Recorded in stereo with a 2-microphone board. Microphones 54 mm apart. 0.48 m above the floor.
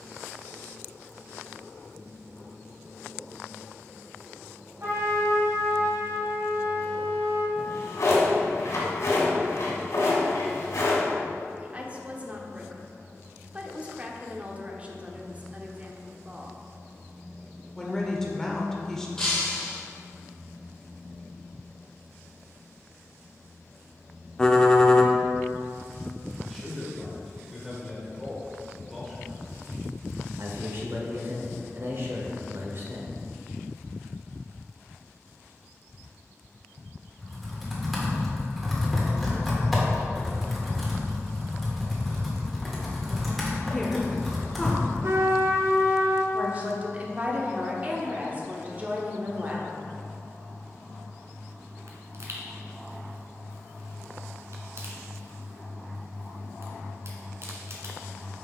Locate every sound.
4.8 s a trumpet: 55° right (ahead or behind), 2.5 m
7.6 s a drawer: 70° left (ahead or behind), 2.0 m
11.6 s a woman speaking: 25° right (ahead or behind), 0.8 m
17.8 s a woman speaking: 10° left (ahead or behind), 1.2 m
19.2 s breaking glass: 15° left (ahead or behind), 2.5 m
24.4 s typing on a keyboard: 15° left (ahead or behind), 0.6 m
26.4 s a man speaking: centre (ahead or behind), 1.7 m
30.4 s a man speaking: 50° right (ahead or behind), 1.3 m
37.2 s typing on a keyboard: centre (ahead or behind), 1.6 m
43.7 s a woman speaking: 10° left (ahead or behind), 1.1 m
45.0 s a trumpet: 55° right (ahead or behind), 0.8 m
46.3 s a woman speaking: 30° right (ahead or behind), 1.0 m
51.9 s a pop: 55° right (ahead or behind), 1.3 m